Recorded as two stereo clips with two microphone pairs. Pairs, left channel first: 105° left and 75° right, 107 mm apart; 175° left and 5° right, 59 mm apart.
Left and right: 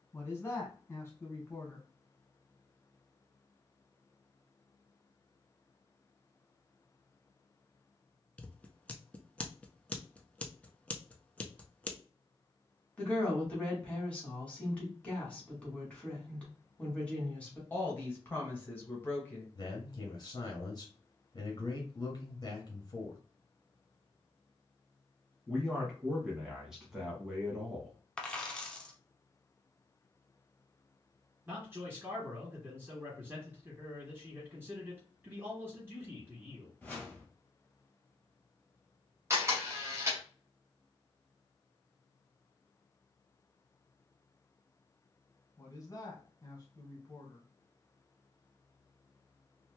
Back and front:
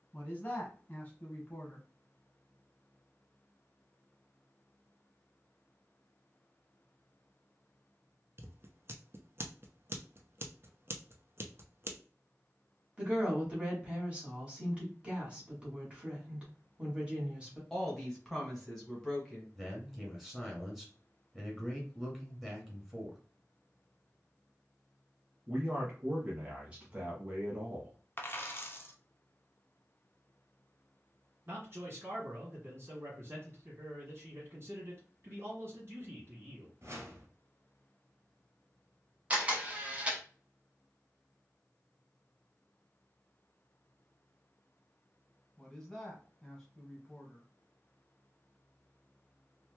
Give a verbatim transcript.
"What is that?" asked the reporter. The girl with the red parasol seemed to gasp at the word friend when Virginia spoke. All these promises were broken. Then came a silence and a great looking back and forth. "We aren't organized that way at all." Mountjoy Scarborough had been so represented to her that she had considered it to be almost a duty to yield. "What is that?" asked the reporter.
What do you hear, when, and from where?
0.1 s a man speaking: 140° left, 1.2 m
8.4 s scissors: 30° left, 0.6 m
13.0 s a woman speaking: 40° left, 1.5 m
17.7 s a woman speaking: 90° left, 1.5 m
19.6 s a man speaking: 75° left, 1.4 m
25.5 s a man speaking: straight ahead, 1.1 m
28.2 s a dropped coin: 175° left, 0.7 m
31.5 s a man speaking: 10° right, 2.0 m
36.8 s a whoosh: 30° left, 1.3 m
39.3 s a camera shutter: 45° right, 1.0 m
45.6 s a man speaking: 100° left, 1.3 m